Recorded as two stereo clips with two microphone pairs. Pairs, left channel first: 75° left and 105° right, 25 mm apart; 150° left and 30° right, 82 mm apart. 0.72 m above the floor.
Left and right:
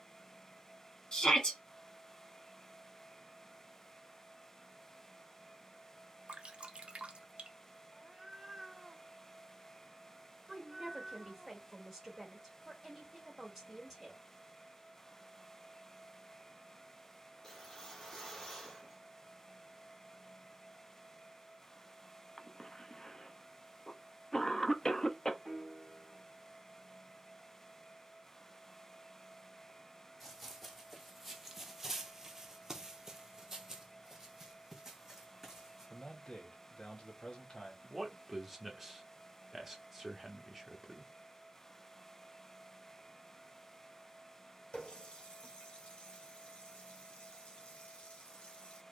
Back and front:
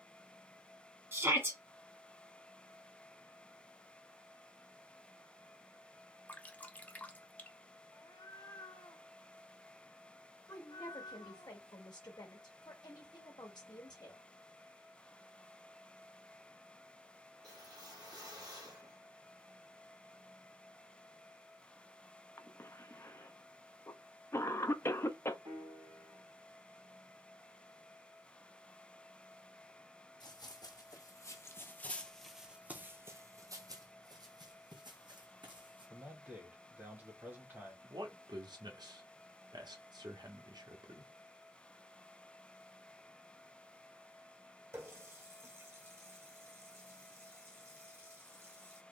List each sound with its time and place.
1.1 s a shout: 25° left, 1.8 m
6.3 s dripping: 140° right, 0.6 m
7.9 s a cat meowing: 175° right, 0.6 m
10.5 s a woman speaking: 165° left, 1.3 m
17.4 s a whoosh: straight ahead, 1.6 m
22.4 s a cough: 135° left, 0.6 m
25.4 s a piano: 25° right, 1.6 m
30.2 s running footsteps: 165° left, 1.4 m; by 35.9 s 30° right, 2 m
35.9 s a man speaking: 30° left, 1.6 m
37.8 s a man speaking: 25° right, 0.9 m
44.7 s a running tap: 30° left, 1.2 m